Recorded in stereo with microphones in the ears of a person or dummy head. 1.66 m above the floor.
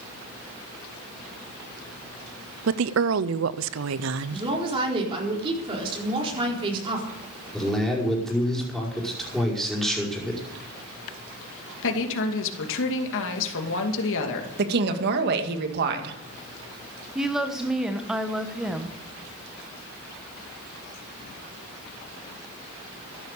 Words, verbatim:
But the Earl knew what was going on. As long as I live, I will eat first and wash my face after. The lad went through his pockets twice in search of it. Peggy turned his protruding eyes from one to the other. The King of Norway, he replied. He loves me and I love him.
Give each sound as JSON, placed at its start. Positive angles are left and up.
{"t": 2.7, "sound": "a woman speaking", "side_deg": -75, "distance_m": 0.8}
{"t": 4.3, "sound": "a woman speaking", "side_deg": -30, "distance_m": 4.0}
{"t": 7.5, "sound": "a man speaking", "side_deg": -5, "distance_m": 5.0}
{"t": 11.8, "sound": "a woman speaking", "side_deg": 65, "distance_m": 2.5}
{"t": 14.6, "sound": "a woman speaking", "side_deg": -65, "distance_m": 2.0}
{"t": 17.1, "sound": "a woman speaking", "side_deg": -5, "distance_m": 1.5}